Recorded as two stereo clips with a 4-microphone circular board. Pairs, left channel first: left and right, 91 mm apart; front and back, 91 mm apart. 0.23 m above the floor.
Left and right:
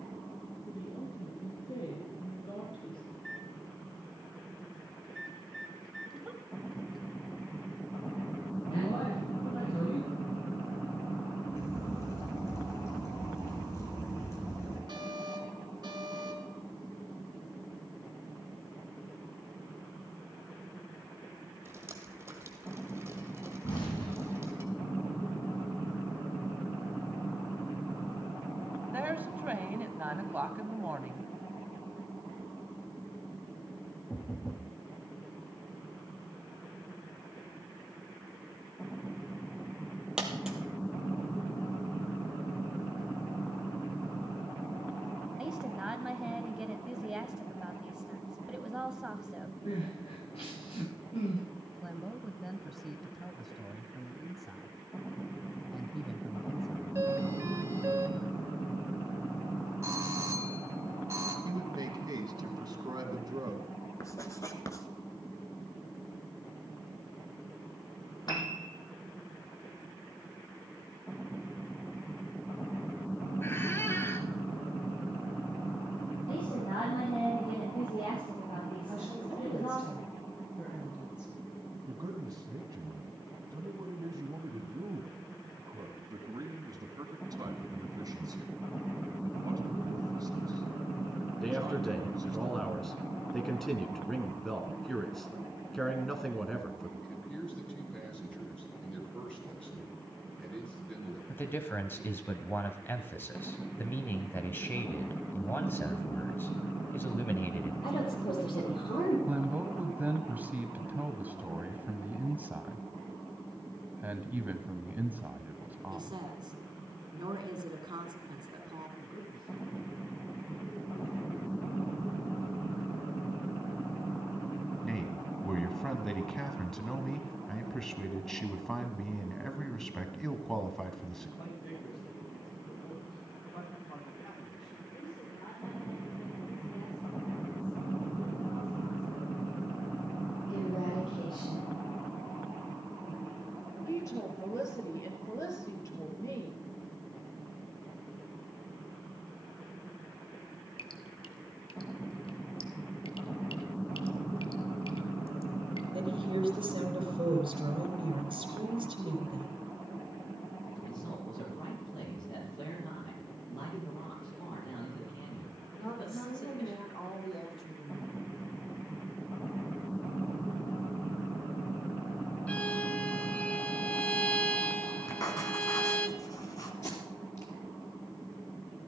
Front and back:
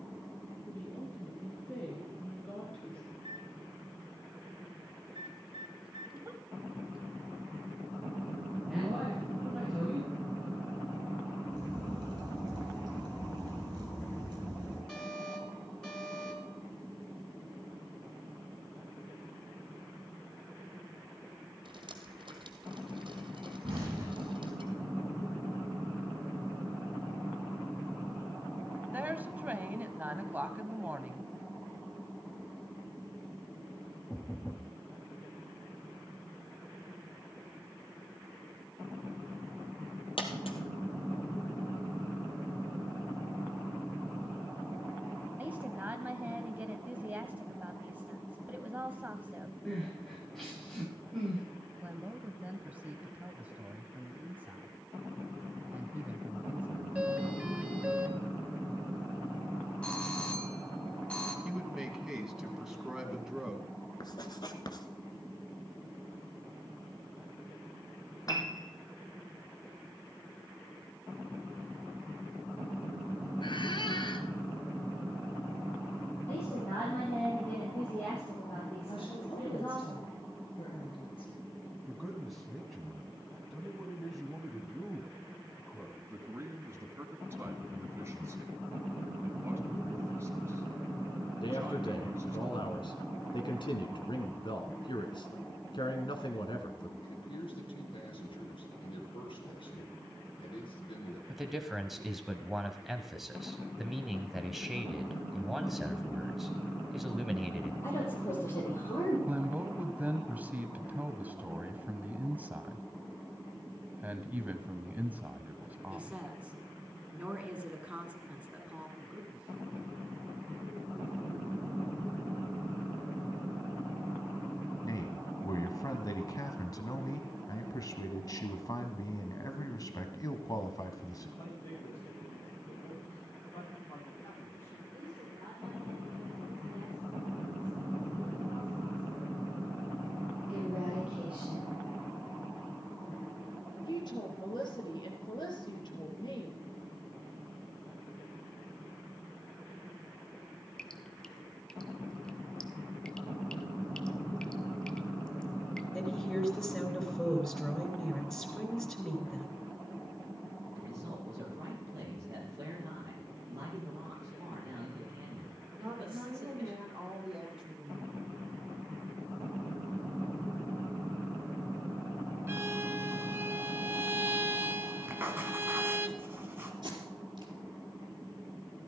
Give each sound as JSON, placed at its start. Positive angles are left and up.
{"t": 0.7, "sound": "a woman speaking", "azimuth_deg": 75, "distance_m": 3.5}
{"t": 3.1, "sound": "a microwave", "azimuth_deg": 175, "distance_m": 2.5}
{"t": 6.0, "sound": "a giggle", "azimuth_deg": -155, "distance_m": 1.8}
{"t": 8.7, "sound": "a man speaking", "azimuth_deg": 95, "distance_m": 5.0}
{"t": 11.5, "sound": "a crack", "azimuth_deg": 140, "distance_m": 7.5}
{"t": 14.9, "sound": "an alarm", "azimuth_deg": -80, "distance_m": 3.0}
{"t": 21.6, "sound": "dripping", "azimuth_deg": -155, "distance_m": 2.0}
{"t": 23.6, "sound": "an explosion", "azimuth_deg": 120, "distance_m": 8.0}
{"t": 28.9, "sound": "a woman speaking", "azimuth_deg": -135, "distance_m": 1.1}
{"t": 34.1, "sound": "knocking", "azimuth_deg": 45, "distance_m": 0.6}
{"t": 40.2, "sound": "a dropped coin", "azimuth_deg": -5, "distance_m": 2.5}
{"t": 45.4, "sound": "a woman speaking", "azimuth_deg": -155, "distance_m": 1.0}
{"t": 49.6, "sound": "crying", "azimuth_deg": 90, "distance_m": 9.0}
{"t": 51.8, "sound": "a man speaking", "azimuth_deg": 180, "distance_m": 1.0}
{"t": 57.0, "sound": "a doorbell", "azimuth_deg": -115, "distance_m": 1.7}
{"t": 59.8, "sound": "a doorbell", "azimuth_deg": -70, "distance_m": 1.7}
{"t": 61.5, "sound": "a man speaking", "azimuth_deg": -95, "distance_m": 2.0}
{"t": 64.0, "sound": "writing", "azimuth_deg": 40, "distance_m": 1.4}
{"t": 68.3, "sound": "a piano", "azimuth_deg": 50, "distance_m": 3.0}
{"t": 73.4, "sound": "a squeak", "azimuth_deg": 25, "distance_m": 1.1}
{"t": 76.3, "sound": "a woman speaking", "azimuth_deg": 70, "distance_m": 9.0}
{"t": 78.9, "sound": "a woman speaking", "azimuth_deg": 25, "distance_m": 4.5}
{"t": 81.9, "sound": "a man speaking", "azimuth_deg": -90, "distance_m": 1.6}
{"t": 86.1, "sound": "a man speaking", "azimuth_deg": -120, "distance_m": 1.9}
{"t": 91.4, "sound": "a man speaking", "azimuth_deg": 5, "distance_m": 2.5}
{"t": 97.0, "sound": "a man speaking", "azimuth_deg": 10, "distance_m": 3.5}
{"t": 101.3, "sound": "a man speaking", "azimuth_deg": 100, "distance_m": 1.1}
{"t": 107.8, "sound": "a woman speaking", "azimuth_deg": 60, "distance_m": 7.0}
{"t": 109.3, "sound": "a man speaking", "azimuth_deg": -135, "distance_m": 1.4}
{"t": 115.9, "sound": "a woman speaking", "azimuth_deg": -105, "distance_m": 2.5}
{"t": 119.0, "sound": "a man speaking", "azimuth_deg": 110, "distance_m": 3.0}
{"t": 124.8, "sound": "a man speaking", "azimuth_deg": 5, "distance_m": 1.4}
{"t": 131.4, "sound": "a man speaking", "azimuth_deg": 65, "distance_m": 9.5}
{"t": 134.9, "sound": "a woman speaking", "azimuth_deg": 140, "distance_m": 6.5}
{"t": 140.5, "sound": "a woman speaking", "azimuth_deg": 105, "distance_m": 7.0}
{"t": 143.8, "sound": "a woman speaking", "azimuth_deg": 35, "distance_m": 4.0}
{"t": 150.8, "sound": "dripping", "azimuth_deg": 80, "distance_m": 1.0}
{"t": 155.9, "sound": "a woman speaking", "azimuth_deg": -85, "distance_m": 3.5}
{"t": 160.8, "sound": "a man speaking", "azimuth_deg": 125, "distance_m": 6.5}
{"t": 165.8, "sound": "a woman speaking", "azimuth_deg": 100, "distance_m": 8.0}
{"t": 172.5, "sound": "a violin", "azimuth_deg": 150, "distance_m": 0.8}
{"t": 175.1, "sound": "writing", "azimuth_deg": 125, "distance_m": 2.0}
{"t": 176.8, "sound": "tape being pulled", "azimuth_deg": 145, "distance_m": 4.5}